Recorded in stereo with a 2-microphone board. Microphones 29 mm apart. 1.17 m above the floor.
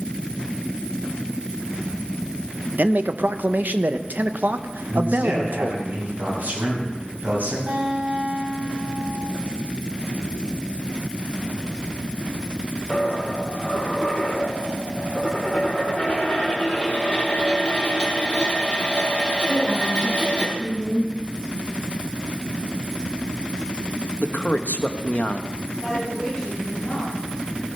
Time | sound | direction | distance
2.8 | a man speaking | 75° right (ahead or behind) | 0.8 m
4.9 | a man speaking | 75° right (ahead or behind) | 6 m
7.7 | a guitar | 85° right | 8 m
12.9 | a dropped coin | 40° left (ahead or behind) | 2.5 m
19.5 | a woman speaking | 10° right (ahead or behind) | 7.5 m
24.2 | a man speaking | 60° left (ahead or behind) | 1.0 m
25.8 | a woman speaking | centre (ahead or behind) | 8 m